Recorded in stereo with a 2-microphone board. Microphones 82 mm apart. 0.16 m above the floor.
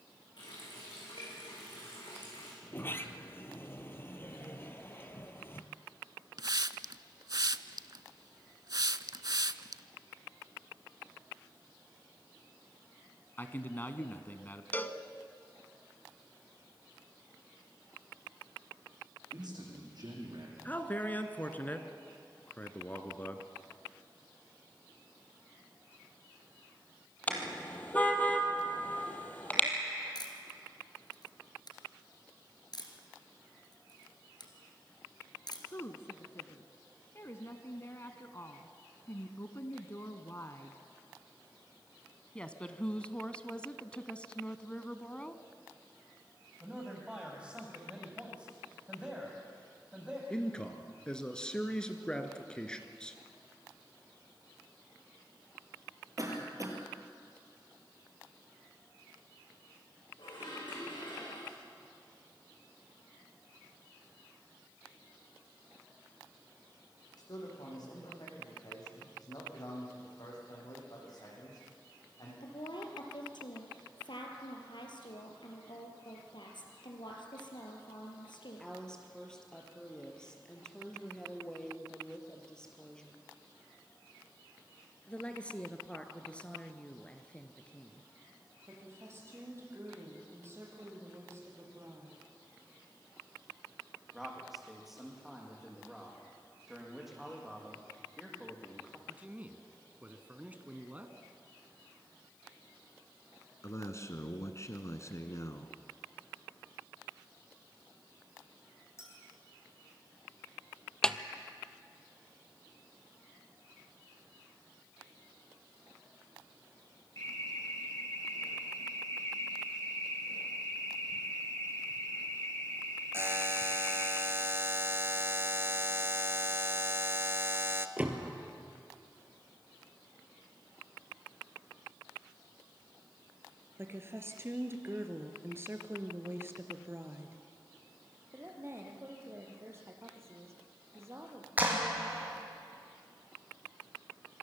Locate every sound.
0.4 s a running tap: 70° left (ahead or behind), 8 m
2.6 s a sliding door: 30° left (ahead or behind), 1.4 m
6.4 s a hiss: 55° right (ahead or behind), 0.5 m
13.4 s a man speaking: 25° left (ahead or behind), 1.3 m
14.7 s a cowbell: 25° left (ahead or behind), 0.9 m
19.3 s a man speaking: 60° right (ahead or behind), 7.5 m
20.6 s a man speaking: 20° left (ahead or behind), 1.9 m
27.3 s a car horn: 20° left (ahead or behind), 2.5 m
30.1 s a camera shutter: 60° left (ahead or behind), 2.5 m
35.7 s a woman speaking: 35° left (ahead or behind), 1.2 m
42.4 s a woman speaking: 15° left (ahead or behind), 1.0 m
46.6 s a man speaking: 10° right (ahead or behind), 7 m
50.3 s a man speaking: 10° left (ahead or behind), 2 m
56.2 s a cough: 45° right (ahead or behind), 4.5 m
60.2 s dishes clattering: 80° left, 9 m
67.2 s a man speaking: 55° left (ahead or behind), 9.5 m
72.4 s a woman speaking: 70° left (ahead or behind), 4 m
78.6 s a woman speaking: 10° left (ahead or behind), 3.5 m
85.1 s a woman speaking: 15° left (ahead or behind), 2 m
88.7 s a woman speaking: 35° right (ahead or behind), 6.5 m
94.1 s a man speaking: 5° right (ahead or behind), 6.5 m
99.1 s a man speaking: 20° right (ahead or behind), 1.6 m
103.6 s a man speaking: 40° left (ahead or behind), 1.4 m
109.0 s a clink: 35° left (ahead or behind), 5 m
111.0 s a snare drum: 10° left (ahead or behind), 0.7 m
117.2 s an alarm: 40° left (ahead or behind), 3 m
123.1 s a buzzer: 30° right (ahead or behind), 0.9 m
128.0 s a door slam: 20° right (ahead or behind), 3 m
133.8 s a woman speaking: 30° right (ahead or behind), 2.5 m
138.3 s a woman speaking: 35° right (ahead or behind), 4 m
141.6 s a clap: 20° right (ahead or behind), 5.5 m